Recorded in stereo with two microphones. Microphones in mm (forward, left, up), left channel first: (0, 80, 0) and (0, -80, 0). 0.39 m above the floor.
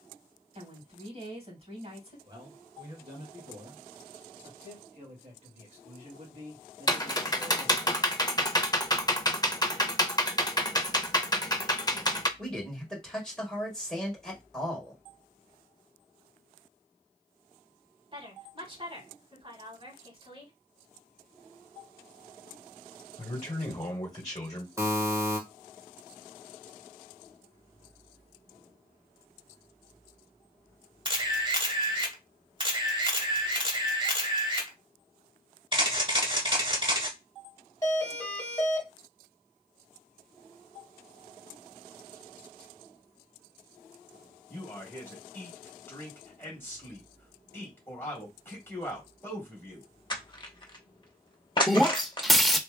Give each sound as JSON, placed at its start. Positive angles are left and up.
{"t": 0.6, "sound": "a woman speaking", "side_deg": -40, "distance_m": 2.5}
{"t": 2.3, "sound": "a man speaking", "side_deg": -30, "distance_m": 1.6}
{"t": 4.4, "sound": "a man speaking", "side_deg": -45, "distance_m": 2.0}
{"t": 6.9, "sound": "typing on a keyboard", "side_deg": 25, "distance_m": 0.6}
{"t": 12.4, "sound": "a man speaking", "side_deg": 5, "distance_m": 1.9}
{"t": 18.1, "sound": "a woman speaking", "side_deg": -35, "distance_m": 3.0}
{"t": 23.2, "sound": "a man speaking", "side_deg": 25, "distance_m": 1.7}
{"t": 24.8, "sound": "a buzzer", "side_deg": -20, "distance_m": 1.5}
{"t": 31.1, "sound": "a camera shutter", "side_deg": -30, "distance_m": 1.2}
{"t": 37.8, "sound": "a doorbell", "side_deg": 20, "distance_m": 2.5}
{"t": 44.5, "sound": "a man speaking", "side_deg": 15, "distance_m": 1.8}
{"t": 50.1, "sound": "crushing", "side_deg": 30, "distance_m": 1.0}
{"t": 51.7, "sound": "breaking glass", "side_deg": 0, "distance_m": 0.6}